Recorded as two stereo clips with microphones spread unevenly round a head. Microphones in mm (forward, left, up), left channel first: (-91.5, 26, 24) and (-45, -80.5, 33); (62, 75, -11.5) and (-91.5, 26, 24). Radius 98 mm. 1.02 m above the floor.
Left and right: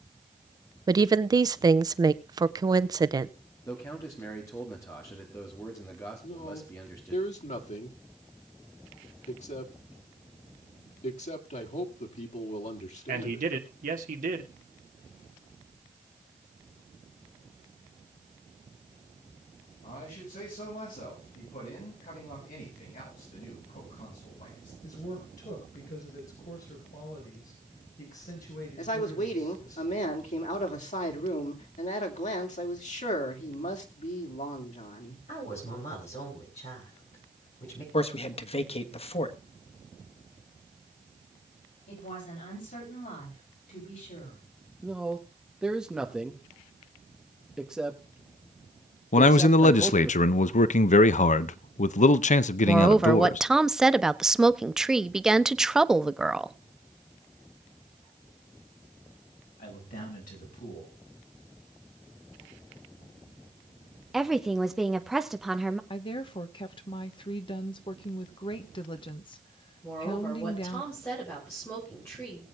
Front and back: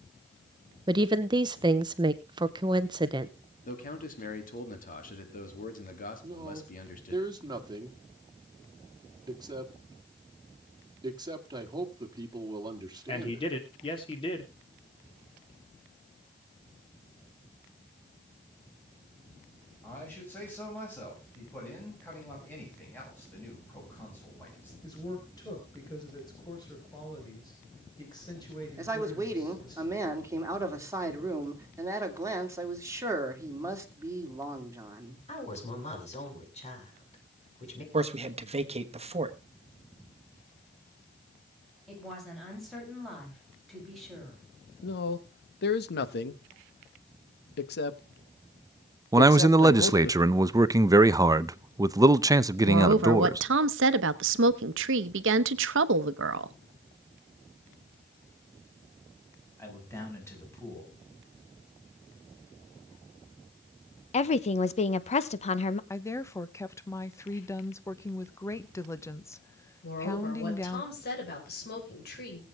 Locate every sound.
0.9 s a woman speaking: 95° right, 0.7 m
3.6 s a man speaking: 45° left, 2.5 m
6.2 s a man speaking: 130° left, 2 m
13.1 s a man speaking: 45° right, 1.9 m
19.8 s a man speaking: 95° left, 7 m
24.8 s a man speaking: 85° left, 4.5 m
28.8 s a man speaking: 125° left, 2.5 m
35.3 s a woman speaking: 65° left, 7.5 m
37.9 s a man speaking: 145° left, 1.4 m
41.9 s a woman speaking: 105° left, 7.5 m
44.8 s a man speaking: 20° left, 1.1 m
49.1 s a man speaking: 125° left, 0.6 m
52.6 s a woman speaking: 155° right, 0.8 m
59.6 s a man speaking: 90° left, 6.5 m
64.1 s a woman speaking: 25° left, 0.8 m
65.9 s a woman speaking: 75° left, 0.9 m
69.8 s a woman speaking: 35° left, 4.5 m